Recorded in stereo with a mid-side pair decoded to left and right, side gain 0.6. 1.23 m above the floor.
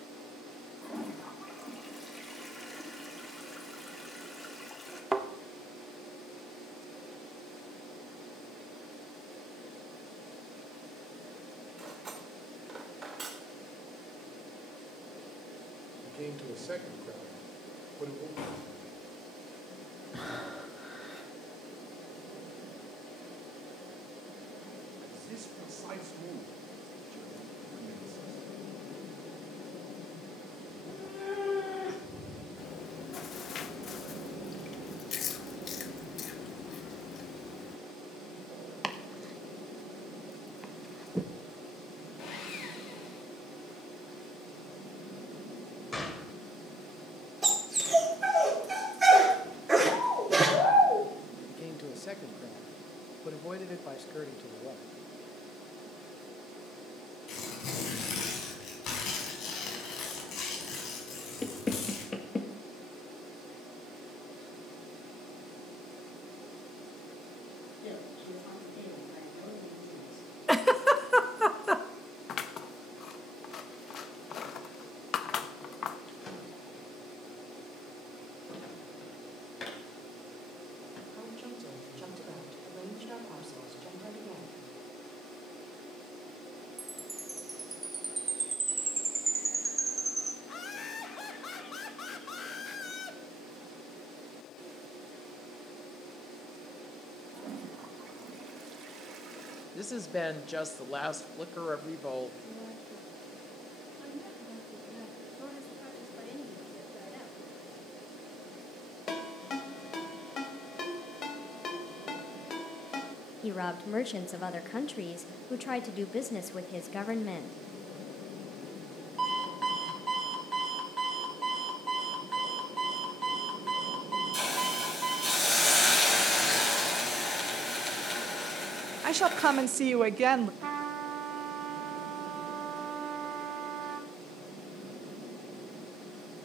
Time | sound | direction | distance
0.8 | a toilet flushing | 10° left | 2.5 m
5.1 | a thud | 10° right | 1.5 m
11.8 | cutlery clinking | 25° right | 2.5 m
16.0 | a man speaking | 20° right | 4.5 m
18.4 | a door slam | 65° left | 6.5 m
20.1 | breathing | 15° left | 4 m
25.0 | a man speaking | 55° right | 3 m
30.7 | a cat meowing | 30° left | 3.5 m
32.6 | chewing | 45° left | 0.6 m
38.8 | chopping | 5° right | 1.3 m
42.2 | sawing | 60° left | 2.5 m
45.9 | a gunshot | 20° left | 2.5 m
47.4 | a dog barking | 15° right | 6.5 m
49.8 | a bird | 45° left | 7.5 m
51.5 | a man speaking | 20° left | 1.2 m
57.3 | tearing paper | 60° left | 4.5 m
61.4 | knocking | 20° left | 1.8 m
67.8 | a woman speaking | 70° left | 9 m
70.5 | a giggle | 5° left | 1.0 m
72.3 | scissors | 45° left | 1.1 m
76.1 | a drawer | 35° left | 4.5 m
81.1 | a woman speaking | 15° right | 6 m
86.8 | a chime | 15° right | 1.2 m
90.5 | laughter | 40° left | 1.7 m
97.3 | a toilet flushing | 50° right | 1.8 m
99.8 | a woman speaking | 10° left | 1.1 m
102.4 | a woman speaking | 10° left | 5.5 m
105.4 | a woman speaking | 10° left | 2.5 m
109.1 | a ringtone | 45° left | 2.5 m
113.4 | a woman speaking | 30° left | 1.1 m
119.2 | an alarm clock | 10° right | 3.5 m
124.3 | a hiss | 20° left | 5.5 m
129.0 | a woman speaking | 45° right | 0.5 m
130.6 | a trumpet | 60° right | 2 m